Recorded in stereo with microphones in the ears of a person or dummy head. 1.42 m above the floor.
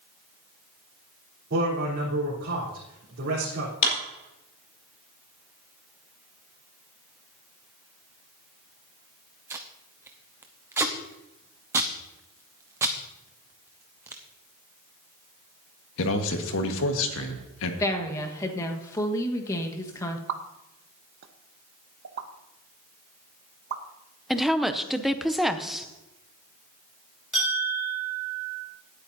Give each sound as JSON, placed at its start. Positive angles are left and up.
{"t": 1.5, "sound": "a man speaking", "side_deg": -60, "distance_m": 3.5}
{"t": 3.8, "sound": "a clap", "side_deg": 35, "distance_m": 4.5}
{"t": 9.5, "sound": "tape being pulled", "side_deg": -15, "distance_m": 0.9}
{"t": 16.0, "sound": "a man speaking", "side_deg": 75, "distance_m": 1.5}
{"t": 17.8, "sound": "a woman speaking", "side_deg": 15, "distance_m": 1.5}
{"t": 20.3, "sound": "a pop", "side_deg": -60, "distance_m": 1.0}
{"t": 24.3, "sound": "a woman speaking", "side_deg": 0, "distance_m": 0.6}
{"t": 27.3, "sound": "a bell", "side_deg": 0, "distance_m": 6.0}